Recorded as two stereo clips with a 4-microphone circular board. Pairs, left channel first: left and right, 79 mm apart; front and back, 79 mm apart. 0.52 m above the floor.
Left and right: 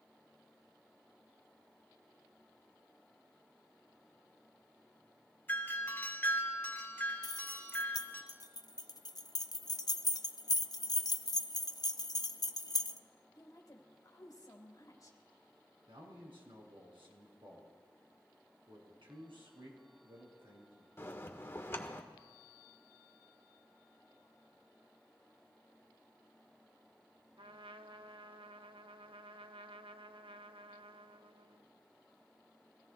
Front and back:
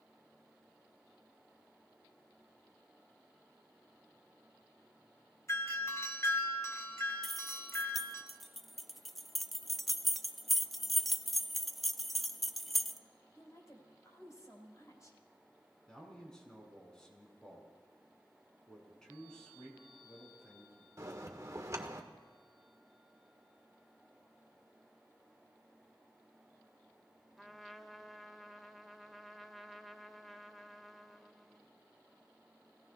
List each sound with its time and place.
5.5 s a doorbell: 35° left, 2 m
7.2 s keys jangling: 90° left, 0.6 m
13.3 s a woman speaking: 45° left, 2.5 m
15.9 s a man speaking: 80° right, 5 m
21.0 s a bell: 145° left, 1.5 m
27.4 s a trumpet: 90° right, 0.7 m